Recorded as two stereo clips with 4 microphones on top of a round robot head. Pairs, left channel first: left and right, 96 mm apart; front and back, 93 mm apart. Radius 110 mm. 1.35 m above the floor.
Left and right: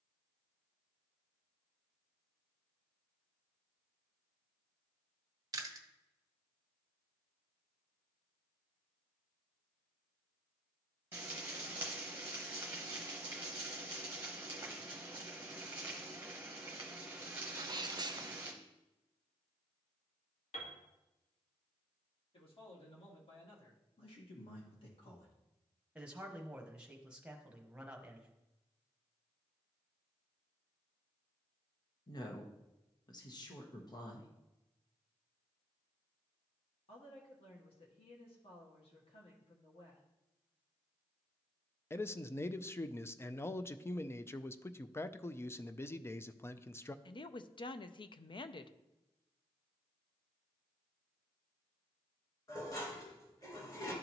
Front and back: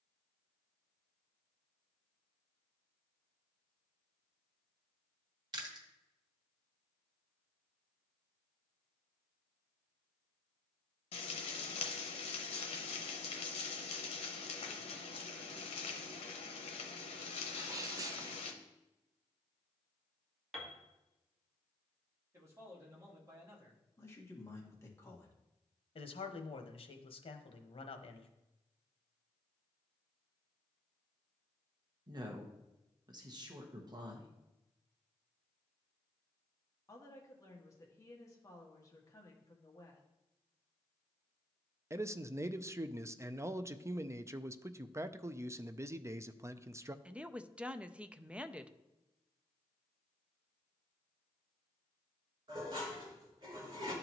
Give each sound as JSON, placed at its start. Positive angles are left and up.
{"t": 5.5, "sound": "chewing", "azimuth_deg": -140, "distance_m": 1.0}
{"t": 11.1, "sound": "frying", "azimuth_deg": -15, "distance_m": 0.8}
{"t": 17.5, "sound": "a sneeze", "azimuth_deg": -130, "distance_m": 0.7}
{"t": 20.5, "sound": "a piano", "azimuth_deg": 85, "distance_m": 1.3}
{"t": 22.3, "sound": "a man speaking", "azimuth_deg": 120, "distance_m": 3.0}
{"t": 24.0, "sound": "a man speaking", "azimuth_deg": 60, "distance_m": 1.8}
{"t": 25.9, "sound": "a man speaking", "azimuth_deg": -10, "distance_m": 0.9}
{"t": 32.1, "sound": "a woman speaking", "azimuth_deg": 135, "distance_m": 1.2}
{"t": 36.9, "sound": "a woman speaking", "azimuth_deg": 55, "distance_m": 1.6}
{"t": 41.9, "sound": "a man speaking", "azimuth_deg": 140, "distance_m": 0.5}
{"t": 47.0, "sound": "a woman speaking", "azimuth_deg": 100, "distance_m": 0.6}
{"t": 52.5, "sound": "dishes clattering", "azimuth_deg": 140, "distance_m": 3.0}